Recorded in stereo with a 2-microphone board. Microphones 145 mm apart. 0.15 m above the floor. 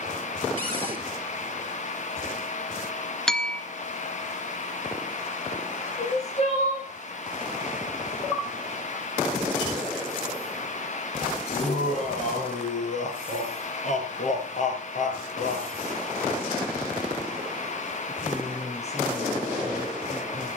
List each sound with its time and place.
0.6 s a cupboard door: 40° right (ahead or behind), 2.5 m
3.3 s a bell: 5° left (ahead or behind), 0.7 m
6.0 s crying: 50° left (ahead or behind), 8 m
11.5 s laughter: 55° left (ahead or behind), 5 m
18.1 s a woman speaking: 45° left (ahead or behind), 8.5 m